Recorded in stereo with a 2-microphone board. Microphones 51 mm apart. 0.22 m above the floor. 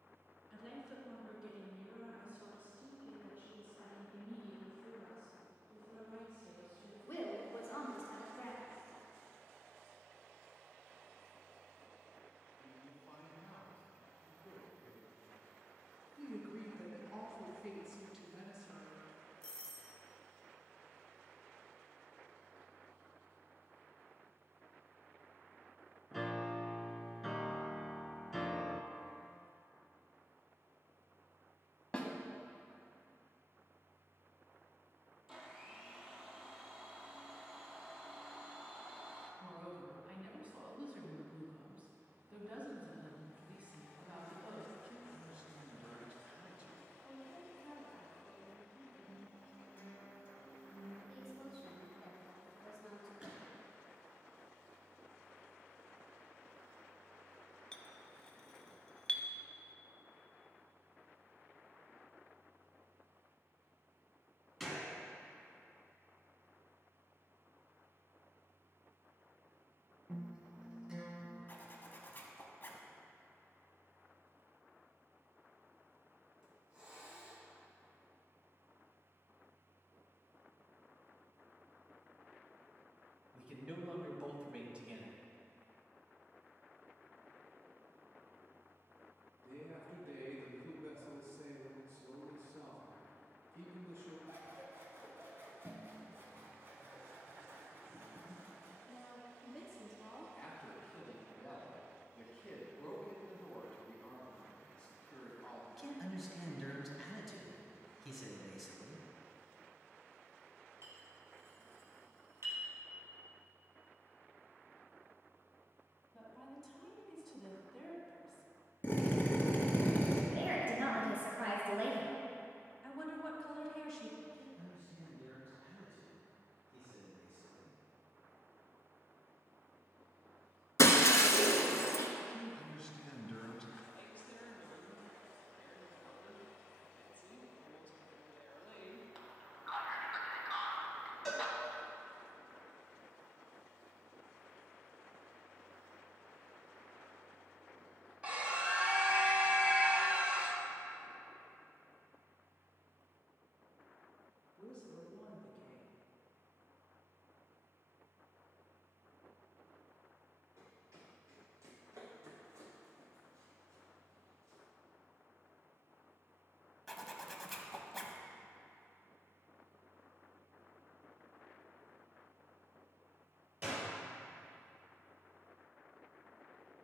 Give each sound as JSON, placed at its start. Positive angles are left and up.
{"t": 0.5, "sound": "a woman speaking", "side_deg": -5, "distance_m": 3.0}
{"t": 7.0, "sound": "a woman speaking", "side_deg": 40, "distance_m": 2.0}
{"t": 12.6, "sound": "a man speaking", "side_deg": 35, "distance_m": 1.7}
{"t": 16.2, "sound": "a woman speaking", "side_deg": -15, "distance_m": 2.5}
{"t": 19.4, "sound": "a doorbell", "side_deg": 10, "distance_m": 1.4}
{"t": 26.1, "sound": "a piano", "side_deg": 0, "distance_m": 0.6}
{"t": 31.9, "sound": "a snare drum", "side_deg": 20, "distance_m": 1.0}
{"t": 35.3, "sound": "a blender", "side_deg": -10, "distance_m": 1.2}
{"t": 39.4, "sound": "a woman speaking", "side_deg": -25, "distance_m": 1.8}
{"t": 44.8, "sound": "a man speaking", "side_deg": -25, "distance_m": 1.6}
{"t": 47.0, "sound": "a woman speaking", "side_deg": 10, "distance_m": 1.6}
{"t": 49.1, "sound": "a guitar", "side_deg": 35, "distance_m": 1.3}
{"t": 51.1, "sound": "a woman speaking", "side_deg": 0, "distance_m": 1.4}
{"t": 53.2, "sound": "a gunshot", "side_deg": -20, "distance_m": 3.0}
{"t": 57.7, "sound": "a clink", "side_deg": 15, "distance_m": 0.6}
{"t": 64.6, "sound": "a gunshot", "side_deg": -5, "distance_m": 1.9}
{"t": 70.1, "sound": "a guitar", "side_deg": -20, "distance_m": 2.5}
{"t": 71.5, "sound": "a zipper", "side_deg": 35, "distance_m": 1.0}
{"t": 76.4, "sound": "a hiss", "side_deg": -20, "distance_m": 2.5}
{"t": 83.3, "sound": "a man speaking", "side_deg": -20, "distance_m": 1.4}
{"t": 89.4, "sound": "a man speaking", "side_deg": -55, "distance_m": 2.5}
{"t": 94.3, "sound": "scissors", "side_deg": -50, "distance_m": 1.5}
{"t": 98.9, "sound": "a woman speaking", "side_deg": 5, "distance_m": 1.3}
{"t": 100.4, "sound": "a man speaking", "side_deg": 20, "distance_m": 1.9}
{"t": 105.7, "sound": "a man speaking", "side_deg": 0, "distance_m": 1.5}
{"t": 110.8, "sound": "a clink", "side_deg": -60, "distance_m": 3.0}
{"t": 116.1, "sound": "a woman speaking", "side_deg": 0, "distance_m": 2.0}
{"t": 118.8, "sound": "a drill", "side_deg": 35, "distance_m": 1.4}
{"t": 120.3, "sound": "a woman speaking", "side_deg": -35, "distance_m": 2.5}
{"t": 122.8, "sound": "a woman speaking", "side_deg": 10, "distance_m": 1.7}
{"t": 124.2, "sound": "a man speaking", "side_deg": -50, "distance_m": 2.0}
{"t": 130.8, "sound": "breaking glass", "side_deg": 75, "distance_m": 0.8}
{"t": 132.2, "sound": "a man speaking", "side_deg": 15, "distance_m": 0.9}
{"t": 133.9, "sound": "a woman speaking", "side_deg": 30, "distance_m": 1.1}
{"t": 139.2, "sound": "a man speaking", "side_deg": -5, "distance_m": 1.9}
{"t": 141.2, "sound": "a cowbell", "side_deg": 5, "distance_m": 1.7}
{"t": 148.2, "sound": "a scream", "side_deg": -25, "distance_m": 1.0}
{"t": 154.6, "sound": "a woman speaking", "side_deg": 20, "distance_m": 1.8}
{"t": 160.6, "sound": "running footsteps", "side_deg": -60, "distance_m": 3.0}
{"t": 166.9, "sound": "a zipper", "side_deg": 0, "distance_m": 0.8}
{"t": 173.6, "sound": "a door slam", "side_deg": -35, "distance_m": 3.0}